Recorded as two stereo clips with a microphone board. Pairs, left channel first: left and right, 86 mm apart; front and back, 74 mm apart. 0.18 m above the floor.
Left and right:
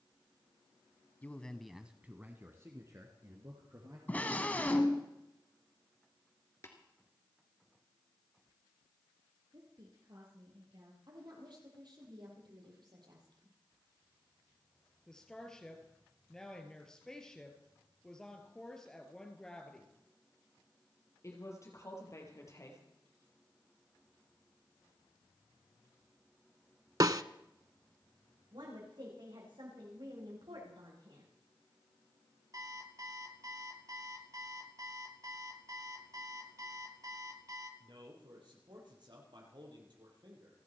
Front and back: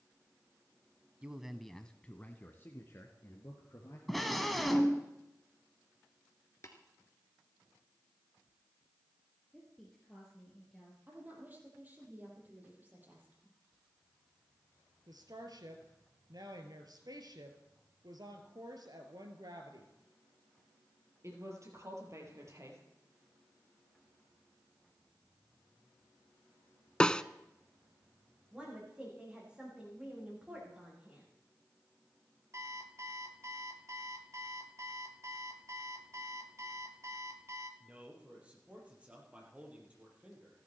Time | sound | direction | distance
1.2 | a man speaking | 125° left | 1.1 m
4.1 | a scream | 90° left | 1.3 m
6.6 | tapping | 40° left | 2 m
9.5 | a woman speaking | 85° right | 4 m
11.1 | a woman speaking | 115° right | 6 m
15.1 | a woman speaking | 175° left | 3 m
21.2 | a woman speaking | 140° left | 4.5 m
27.0 | a snare drum | 75° right | 0.5 m
28.5 | a woman speaking | 105° right | 10 m
32.5 | an alarm clock | 135° right | 1.5 m
37.8 | a man speaking | 105° right | 6 m